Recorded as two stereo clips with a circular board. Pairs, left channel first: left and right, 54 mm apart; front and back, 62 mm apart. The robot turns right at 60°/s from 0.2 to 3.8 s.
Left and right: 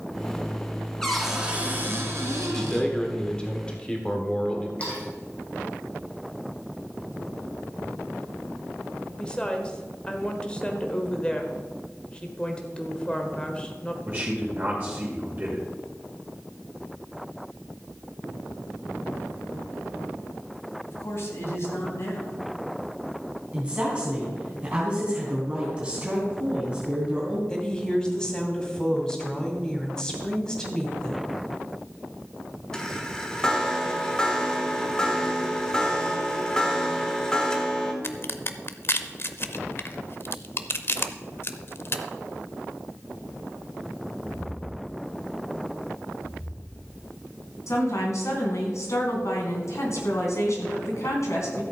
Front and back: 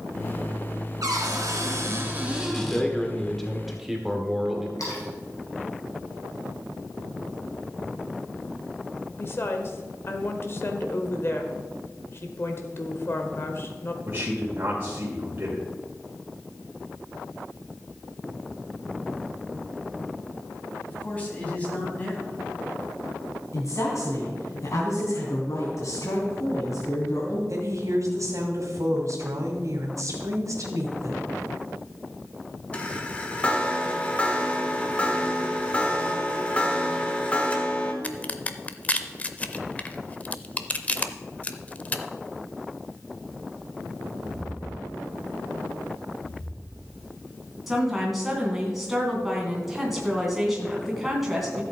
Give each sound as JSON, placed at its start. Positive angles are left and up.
{"t": 1.0, "sound": "a cupboard door", "azimuth_deg": 170, "distance_m": 2.0}
{"t": 2.5, "sound": "a man speaking", "azimuth_deg": 25, "distance_m": 1.5}
{"t": 4.8, "sound": "a splash", "azimuth_deg": 25, "distance_m": 5.5}
{"t": 9.2, "sound": "a woman speaking", "azimuth_deg": 25, "distance_m": 1.4}
{"t": 14.1, "sound": "a man speaking", "azimuth_deg": -135, "distance_m": 2.0}
{"t": 20.9, "sound": "a man speaking", "azimuth_deg": 65, "distance_m": 3.5}
{"t": 23.5, "sound": "a woman speaking", "azimuth_deg": -20, "distance_m": 3.0}
{"t": 27.5, "sound": "a woman speaking", "azimuth_deg": 165, "distance_m": 2.5}
{"t": 32.7, "sound": "a chime", "azimuth_deg": 35, "distance_m": 1.4}
{"t": 38.0, "sound": "a crack", "azimuth_deg": 65, "distance_m": 0.6}
{"t": 44.2, "sound": "footsteps", "azimuth_deg": 80, "distance_m": 0.9}
{"t": 47.7, "sound": "a woman speaking", "azimuth_deg": 95, "distance_m": 3.0}